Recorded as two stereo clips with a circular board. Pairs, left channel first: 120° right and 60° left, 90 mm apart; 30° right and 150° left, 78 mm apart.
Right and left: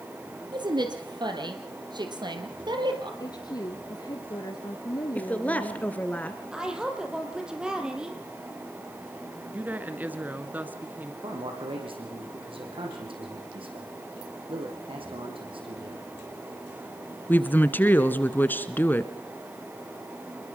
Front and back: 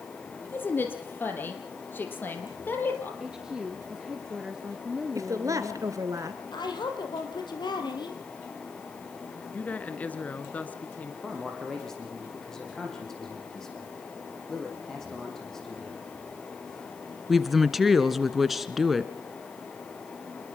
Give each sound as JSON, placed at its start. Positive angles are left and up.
{"t": 0.5, "sound": "a woman speaking", "azimuth_deg": 30, "distance_m": 3.5}
{"t": 3.2, "sound": "a woman speaking", "azimuth_deg": -130, "distance_m": 1.6}
{"t": 5.2, "sound": "a woman speaking", "azimuth_deg": 170, "distance_m": 2.0}
{"t": 6.5, "sound": "a woman speaking", "azimuth_deg": -20, "distance_m": 4.0}
{"t": 9.5, "sound": "a woman speaking", "azimuth_deg": 15, "distance_m": 1.3}
{"t": 11.2, "sound": "a man speaking", "azimuth_deg": 55, "distance_m": 7.0}
{"t": 17.3, "sound": "a woman speaking", "azimuth_deg": -120, "distance_m": 1.2}